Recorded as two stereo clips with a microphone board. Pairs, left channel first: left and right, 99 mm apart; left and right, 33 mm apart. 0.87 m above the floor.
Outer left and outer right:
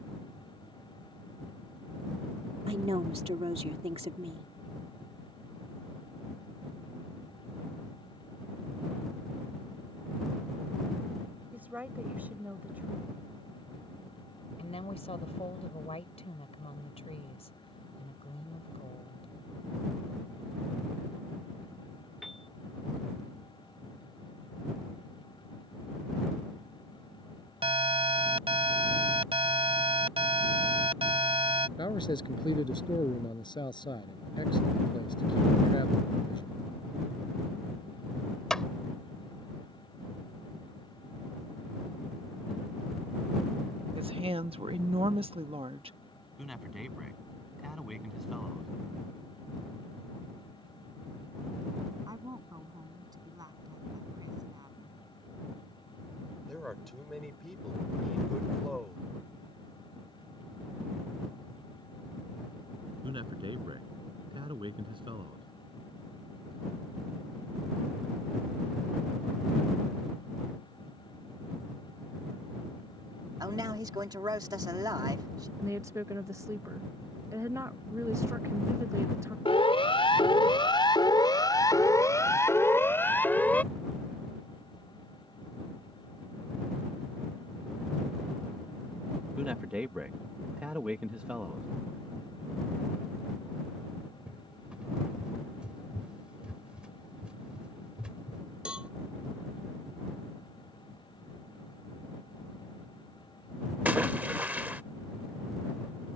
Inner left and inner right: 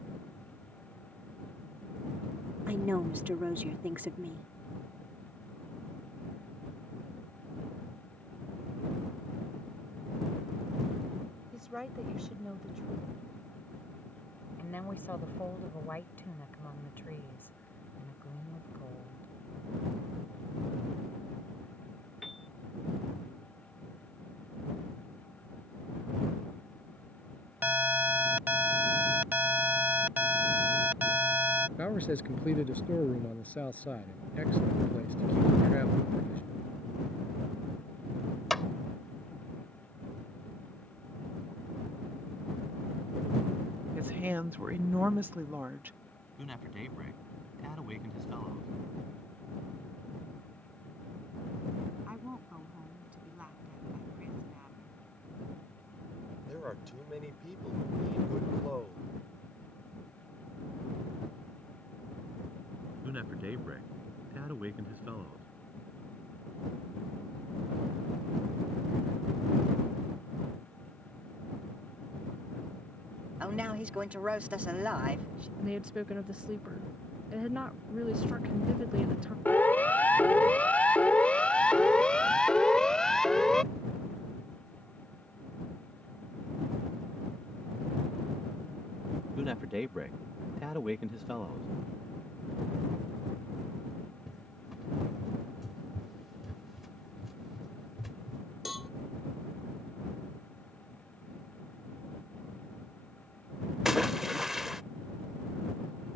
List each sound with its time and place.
2.7 s a woman speaking: 75° right (ahead or behind)
11.5 s a woman speaking: 15° right (ahead or behind)
14.6 s a woman speaking: 80° left
22.2 s a piano: centre (ahead or behind)
27.6 s an alarm: 65° right (ahead or behind)
31.8 s a man speaking: 50° left (ahead or behind)
38.5 s a clap: 5° left (ahead or behind)
44.0 s a woman speaking: 70° right (ahead or behind)
46.4 s a man speaking: 5° right (ahead or behind)
52.1 s a woman speaking: 40° right (ahead or behind)
56.5 s a man speaking: centre (ahead or behind)
63.0 s a man speaking: 55° right (ahead or behind)
73.4 s a man speaking: 40° right (ahead or behind)
75.6 s a woman speaking: 30° right (ahead or behind)
79.5 s a siren: 65° left (ahead or behind); by 83.6 s 15° left (ahead or behind)
89.4 s a man speaking: 15° right (ahead or behind)
94.3 s a cupboard door: 10° right (ahead or behind)
98.7 s a cowbell: 10° right (ahead or behind)
103.8 s a splash: 15° right (ahead or behind)